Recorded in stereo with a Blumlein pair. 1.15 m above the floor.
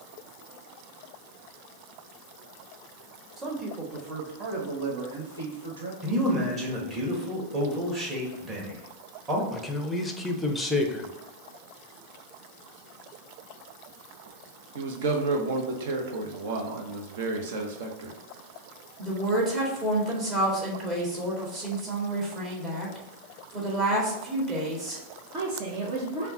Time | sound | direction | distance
3.4 | a man speaking | 15° right | 1.4 m
6.0 | a man speaking | 20° right | 2 m
9.5 | a man speaking | 5° left | 0.8 m
14.8 | a man speaking | 55° right | 1.0 m
19.0 | a woman speaking | 25° right | 1.9 m
25.3 | a woman speaking | 40° right | 0.9 m